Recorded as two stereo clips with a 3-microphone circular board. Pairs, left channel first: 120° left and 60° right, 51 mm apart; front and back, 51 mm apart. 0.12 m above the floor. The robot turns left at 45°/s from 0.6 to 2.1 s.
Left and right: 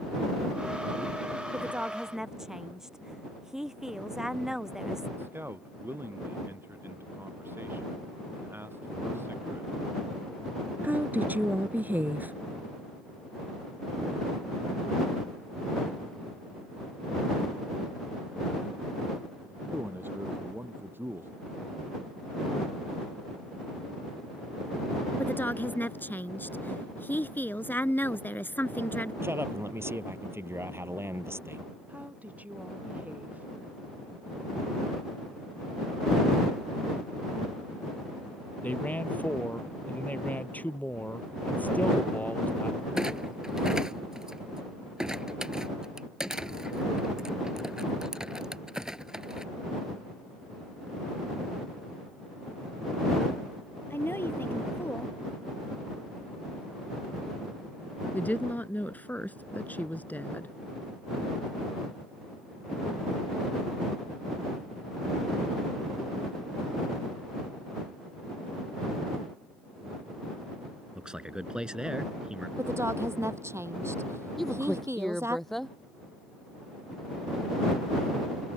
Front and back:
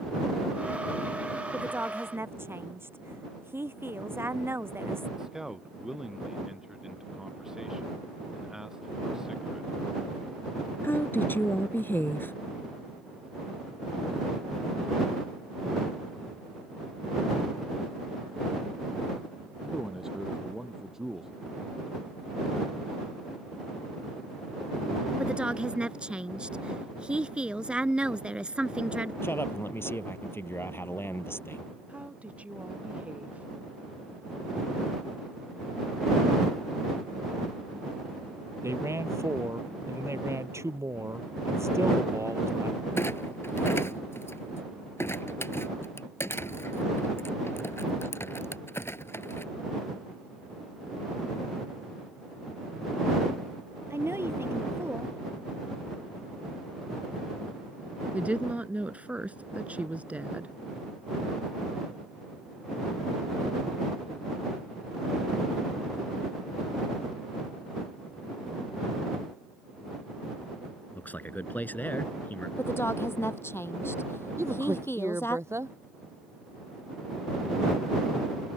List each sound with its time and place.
1.5 s a woman speaking: 110° right; by 5.1 s 140° right
5.2 s a man speaking: 100° right
10.8 s a woman speaking: 25° right
19.6 s a man speaking: 100° right
25.2 s a woman speaking: 120° left
29.2 s a man speaking: 35° right
31.9 s a woman speaking: 115° right
38.6 s a man speaking: 175° left
43.0 s a clunk: 15° left
53.9 s a woman speaking: 155° left
58.1 s a woman speaking: 140° left
71.0 s a man speaking: straight ahead
72.6 s a woman speaking: 35° right
74.4 s a woman speaking: 155° right